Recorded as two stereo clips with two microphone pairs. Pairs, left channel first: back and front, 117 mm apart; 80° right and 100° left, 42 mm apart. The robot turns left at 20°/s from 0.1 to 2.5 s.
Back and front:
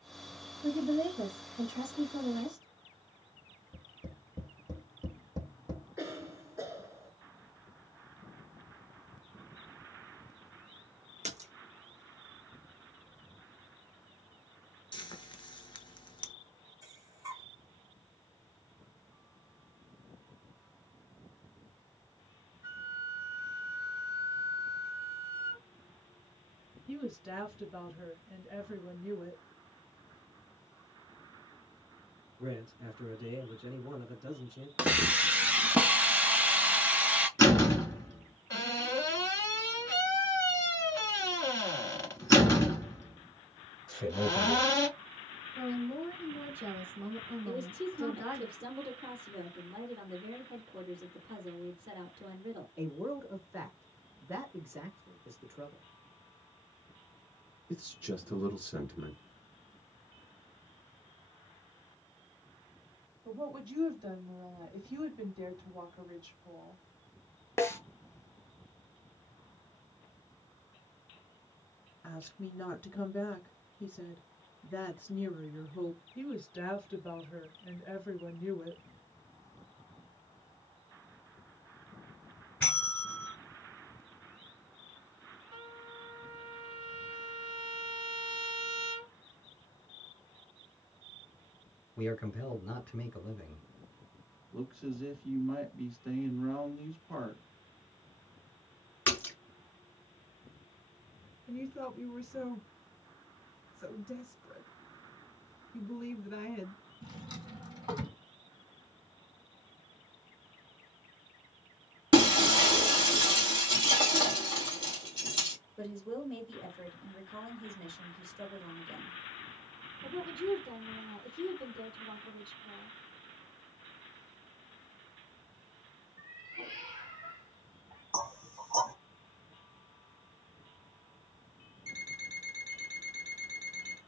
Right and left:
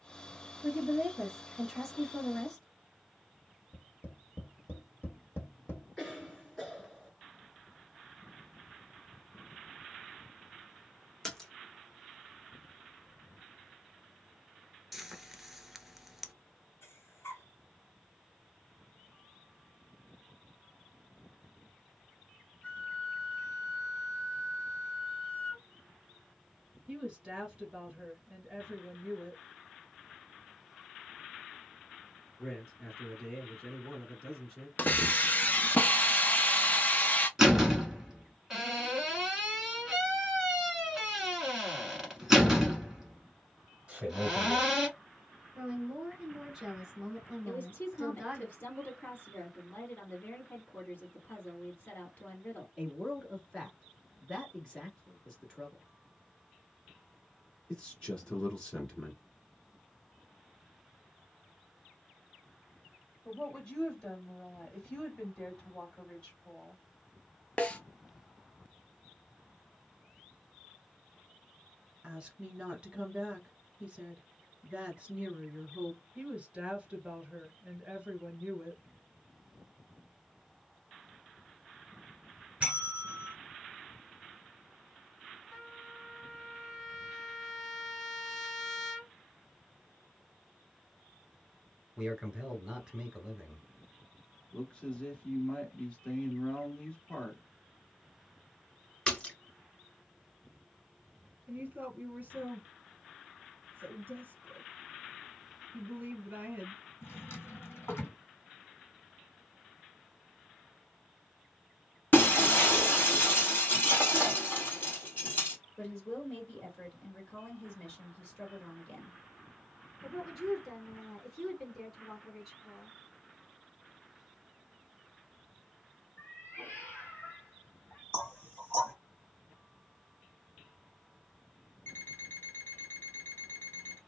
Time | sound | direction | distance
0.6 | a woman speaking | 35° left | 1.3 m
3.7 | tapping | 50° right | 1.5 m
6.0 | a cough | 5° right | 1.2 m
11.2 | a splash | straight ahead | 0.7 m
14.9 | frying | 175° right | 0.5 m
16.8 | breathing | 60° right | 0.9 m
22.6 | a flute | 30° right | 1.6 m
26.9 | a woman speaking | 70° left | 1.5 m
32.4 | a man speaking | 10° right | 1.6 m
34.8 | a hiss | 75° right | 0.5 m
37.4 | a door slam | 175° left | 1.2 m
43.9 | a man speaking | 100° left | 1.2 m
45.5 | a woman speaking | 45° left | 1.2 m
47.5 | a woman speaking | 35° right | 1.7 m
52.8 | a man speaking | 25° right | 1.2 m
57.7 | a man speaking | 45° right | 1.6 m
63.2 | a woman speaking | 10° right | 1.8 m
67.6 | a snare drum | 125° right | 0.5 m
72.0 | a woman speaking | 130° left | 1.1 m
76.2 | a woman speaking | 110° left | 1.2 m
82.6 | a bell | 115° left | 1.4 m
85.5 | a trumpet | 10° left | 1.9 m
92.0 | a man speaking | 125° left | 1.1 m
94.5 | a man speaking | 80° right | 1.2 m
99.1 | a splash | 130° right | 1.3 m
101.5 | a woman speaking | 110° left | 1.2 m
107.0 | a drawer | 55° right | 1.5 m
112.1 | breaking glass | 40° right | 1.6 m
115.8 | a woman speaking | 80° right | 1.5 m
120.0 | a woman speaking | 15° left | 1.8 m
126.2 | a cat meowing | 55° right | 1.5 m
128.1 | knocking | 60° right | 1.5 m
131.9 | an alarm clock | 55° right | 1.3 m